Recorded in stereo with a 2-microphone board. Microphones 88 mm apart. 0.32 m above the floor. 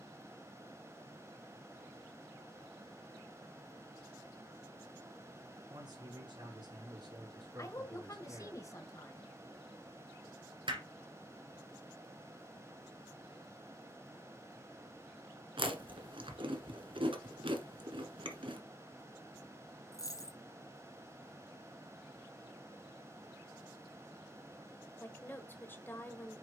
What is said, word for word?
Once he reached out his hand to slow his I hope you'll come to see me sometime. Like notes which die when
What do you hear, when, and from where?
5.7 s a man speaking: 50° right (ahead or behind), 3.5 m
7.6 s a woman speaking: 35° left (ahead or behind), 1.4 m
10.7 s hammering: 75° right (ahead or behind), 2.5 m
15.6 s chewing: 80° right, 1.3 m
19.9 s a dropped coin: 40° left (ahead or behind), 1.0 m
25.0 s a woman speaking: 20° left (ahead or behind), 1.1 m